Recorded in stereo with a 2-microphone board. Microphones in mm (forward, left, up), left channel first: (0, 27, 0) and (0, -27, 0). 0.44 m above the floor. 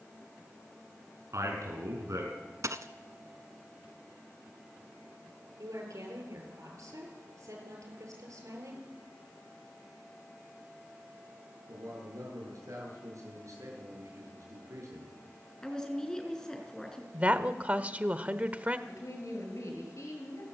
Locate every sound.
1.3 s a man speaking: 75° right (ahead or behind), 4 m
2.6 s a dropped coin: 75° right (ahead or behind), 1.1 m
5.6 s a woman speaking: 75° right (ahead or behind), 8 m
11.7 s a man speaking: 70° right (ahead or behind), 8.5 m
15.6 s a woman speaking: 10° left (ahead or behind), 4.5 m
17.1 s a woman speaking: 25° right (ahead or behind), 1.1 m
18.9 s a woman speaking: 65° left (ahead or behind), 8 m